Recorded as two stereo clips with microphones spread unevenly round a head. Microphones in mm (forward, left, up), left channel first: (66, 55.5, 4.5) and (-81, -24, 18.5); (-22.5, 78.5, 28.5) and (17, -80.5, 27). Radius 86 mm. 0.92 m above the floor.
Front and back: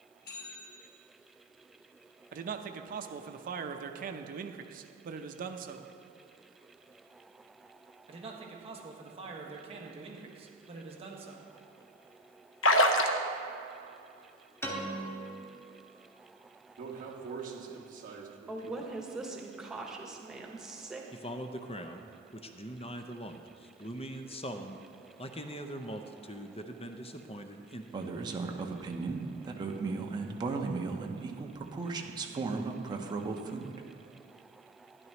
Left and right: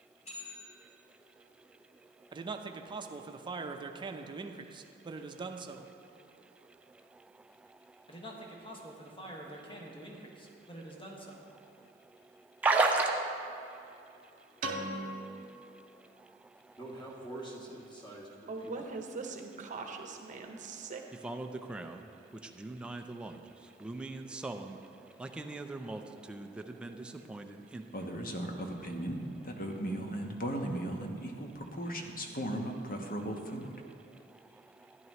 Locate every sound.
0.2 s a bell: 50° left, 2.5 m
2.3 s a man speaking: 130° right, 0.7 m
8.1 s a man speaking: 155° left, 1.4 m
12.6 s a splash: 5° left, 0.6 m
14.6 s a piano: 50° right, 1.0 m
16.8 s a man speaking: 165° left, 1.9 m
18.5 s a woman speaking: 60° right, 1.0 m
21.1 s a man speaking: 5° left, 0.5 m
27.9 s a man speaking: 140° left, 1.0 m